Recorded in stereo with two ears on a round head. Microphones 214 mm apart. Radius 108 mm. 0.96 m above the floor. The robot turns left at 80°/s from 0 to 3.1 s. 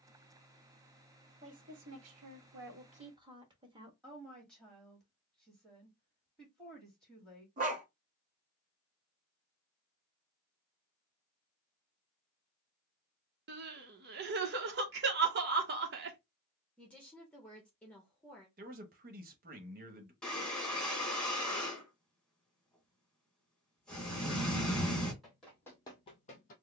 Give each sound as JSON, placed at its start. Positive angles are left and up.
{"t": 1.4, "sound": "a woman speaking", "azimuth_deg": -25, "distance_m": 1.3}
{"t": 4.0, "sound": "a woman speaking", "side_deg": 5, "distance_m": 1.7}
{"t": 7.6, "sound": "a dog barking", "side_deg": -35, "distance_m": 1.0}
{"t": 13.5, "sound": "crying", "side_deg": -45, "distance_m": 0.8}
{"t": 16.8, "sound": "a woman speaking", "side_deg": 5, "distance_m": 0.8}
{"t": 18.6, "sound": "a man speaking", "side_deg": -35, "distance_m": 1.0}
{"t": 20.2, "sound": "breathing", "side_deg": 5, "distance_m": 1.3}
{"t": 25.2, "sound": "running footsteps", "side_deg": 0, "distance_m": 1.9}